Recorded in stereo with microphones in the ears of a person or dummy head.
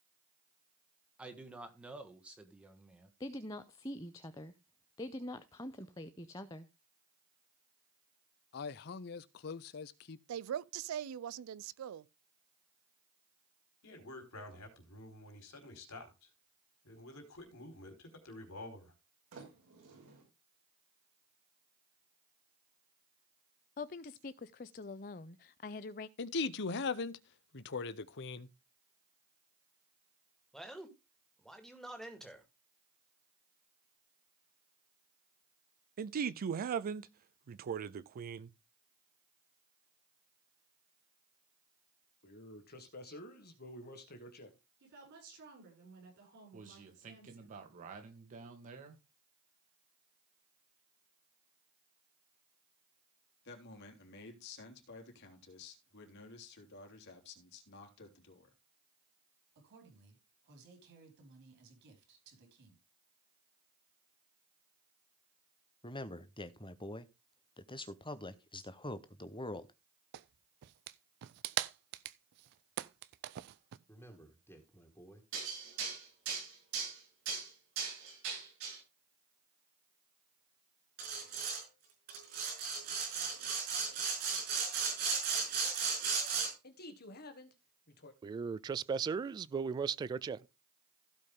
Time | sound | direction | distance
1.2 | a man speaking | 5° right (ahead or behind) | 1.5 m
3.2 | a woman speaking | 15° left (ahead or behind) | 0.6 m
8.5 | a man speaking | 45° left (ahead or behind) | 0.5 m
10.3 | a woman speaking | 85° right | 0.6 m
13.8 | a man speaking | 75° left (ahead or behind) | 4 m
19.3 | a sliding door | 75° right (ahead or behind) | 5.5 m
23.8 | a woman speaking | 35° left (ahead or behind) | 0.5 m
26.2 | a man speaking | 65° left (ahead or behind) | 0.8 m
30.5 | a man speaking | centre (ahead or behind) | 2 m
36.0 | a man speaking | 50° right (ahead or behind) | 0.7 m
42.2 | a man speaking | 50° left (ahead or behind) | 1.8 m
44.8 | a woman speaking | 65° right (ahead or behind) | 7.5 m
46.5 | a man speaking | 45° right (ahead or behind) | 2 m
53.5 | a man speaking | 60° left (ahead or behind) | 3.5 m
59.5 | a man speaking | 65° right (ahead or behind) | 4.5 m
65.8 | a man speaking | 25° left (ahead or behind) | 0.8 m
70.1 | a clap | 55° right (ahead or behind) | 0.7 m
73.9 | a man speaking | 15° left (ahead or behind) | 1.9 m
75.3 | hammering | 85° right | 10 m
81.0 | sawing | 55° right (ahead or behind) | 5.5 m
86.6 | a man speaking | 55° left (ahead or behind) | 1.6 m
88.2 | a man speaking | 25° right (ahead or behind) | 0.5 m